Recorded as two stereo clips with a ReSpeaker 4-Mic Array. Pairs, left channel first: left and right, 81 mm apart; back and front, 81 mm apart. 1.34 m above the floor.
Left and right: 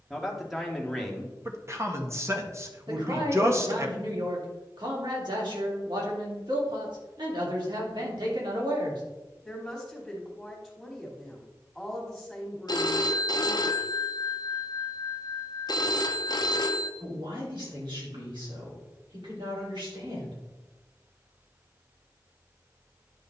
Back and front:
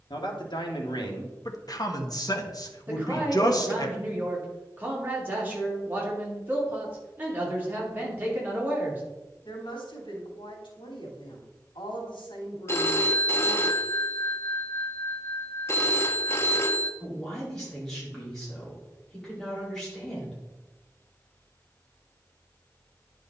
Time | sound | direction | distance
0.1 | a man speaking | straight behind | 1.7 m
1.4 | a man speaking | 145° right | 1.3 m
2.9 | a man speaking | 65° right | 3 m
9.4 | a woman speaking | straight behind | 3 m
12.7 | a phone ringing | 125° left | 0.7 m
17.0 | a man speaking | 100° right | 4.5 m